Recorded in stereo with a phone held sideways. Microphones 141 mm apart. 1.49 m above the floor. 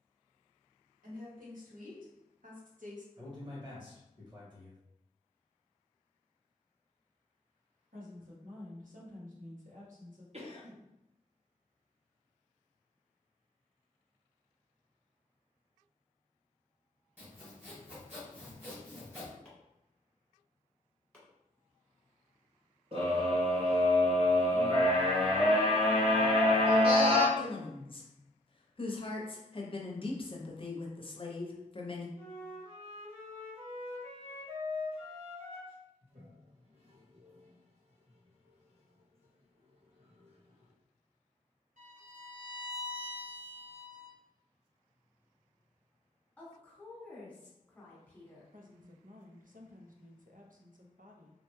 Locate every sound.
1.0 s a woman speaking: 80° right, 1.6 m; by 3.1 s 65° right (ahead or behind), 0.6 m
3.2 s a man speaking: 35° right (ahead or behind), 1.6 m
7.9 s a woman speaking: 70° right (ahead or behind), 1.1 m
10.3 s a cough: 50° right (ahead or behind), 0.7 m
17.2 s sawing: 15° right (ahead or behind), 1.4 m
19.4 s chopping: 10° left (ahead or behind), 1.2 m
22.9 s a scream: 45° right (ahead or behind), 1.1 m
27.4 s a woman speaking: 40° left (ahead or behind), 0.6 m
32.2 s a flute: 40° right (ahead or behind), 0.9 m
36.0 s a toilet flushing: 50° right (ahead or behind), 0.9 m
41.8 s a violin: 65° right (ahead or behind), 1.1 m
46.4 s a woman speaking: 10° left (ahead or behind), 1.0 m
48.5 s a woman speaking: 75° right (ahead or behind), 0.5 m